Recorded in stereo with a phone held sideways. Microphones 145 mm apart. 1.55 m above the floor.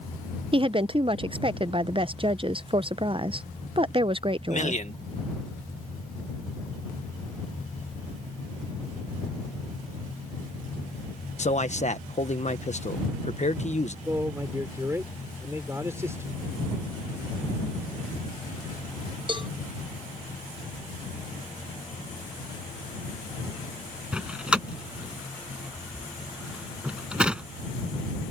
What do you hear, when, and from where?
0.5 s a woman speaking: 40° right (ahead or behind)
4.5 s a man speaking: 55° left (ahead or behind)
11.4 s a man speaking: 55° left (ahead or behind)
14.1 s a man speaking: 20° right (ahead or behind)
19.3 s a cowbell: 35° right (ahead or behind)
24.1 s a door slam: 5° right (ahead or behind)